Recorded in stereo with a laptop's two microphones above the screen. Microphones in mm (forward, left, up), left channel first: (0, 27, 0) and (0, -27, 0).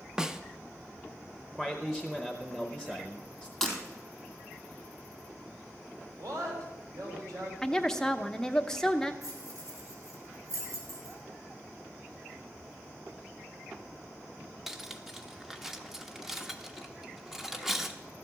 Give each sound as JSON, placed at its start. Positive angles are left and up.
{"t": 0.2, "sound": "a snare drum", "side_deg": -10, "distance_m": 0.7}
{"t": 1.6, "sound": "a man speaking", "side_deg": -10, "distance_m": 0.8}
{"t": 3.6, "sound": "breaking glass", "side_deg": 5, "distance_m": 4.0}
{"t": 6.2, "sound": "a man speaking", "side_deg": -80, "distance_m": 3.5}
{"t": 7.6, "sound": "a woman speaking", "side_deg": 10, "distance_m": 0.9}
{"t": 9.2, "sound": "keys jangling", "side_deg": -85, "distance_m": 3.5}
{"t": 14.7, "sound": "cutlery clinking", "side_deg": -5, "distance_m": 1.1}